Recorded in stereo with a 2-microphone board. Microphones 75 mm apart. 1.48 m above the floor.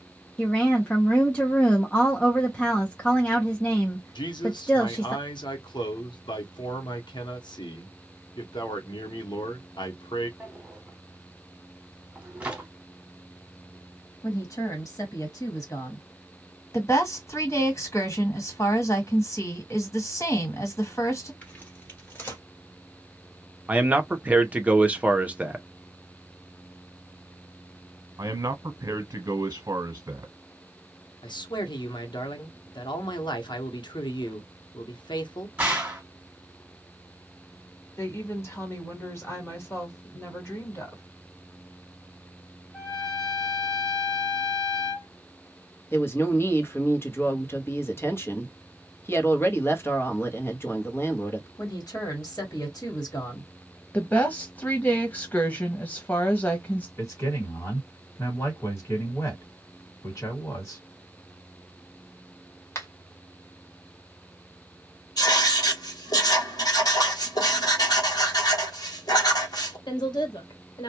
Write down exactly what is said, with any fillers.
He ran from room to room all over the palace, calling out his name. Jesus, but still my she eyes I close, thy form I cannot see. If thou art near me, Lord, I pray. When he turned, Sepia too was gone. The best three-day excursion, as far as I can see, is the same as the first. I am not prepared to go as far as that. I am not prepared to go as far as that. I swear to you, my darling, that all my life I will be true to you, will be faithful. They even tell me wonders I myself never dreamed of. There was no need for me to draw Rouletabille's attention. He had already left our omelette and had joined the landlord. When he turned, Sepia too was gone. The best three-day excursion, as far as I can... It's getting on, and I'm likewise getting wet, which I was. Denzel did look.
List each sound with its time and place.
0.4 s a woman speaking: 15° left (ahead or behind), 0.6 m
4.2 s a man speaking: 80° left, 0.8 m
10.4 s a drawer: 20° right (ahead or behind), 1.0 m
14.2 s a woman speaking: 40° left (ahead or behind), 1.5 m
16.7 s a woman speaking: 40° left (ahead or behind), 1.6 m
21.4 s footsteps: 25° left (ahead or behind), 1.7 m
23.7 s a man speaking: 20° right (ahead or behind), 0.7 m
28.2 s a man speaking: 55° right (ahead or behind), 0.9 m
31.2 s a man speaking: 85° left, 0.8 m
35.6 s a gunshot: 20° right (ahead or behind), 1.5 m
38.0 s a woman speaking: 35° left (ahead or behind), 1.4 m
42.7 s a trumpet: 10° left (ahead or behind), 1.2 m
45.9 s a woman speaking: 30° left (ahead or behind), 0.8 m
51.6 s a woman speaking: 45° left (ahead or behind), 1.3 m
53.9 s a woman speaking: 20° left (ahead or behind), 0.6 m
57.0 s a man speaking: 35° left (ahead or behind), 1.5 m
62.8 s a finger snap: 40° left (ahead or behind), 1.0 m
65.2 s writing: 55° left (ahead or behind), 0.9 m
69.9 s a woman speaking: 70° left (ahead or behind), 1.0 m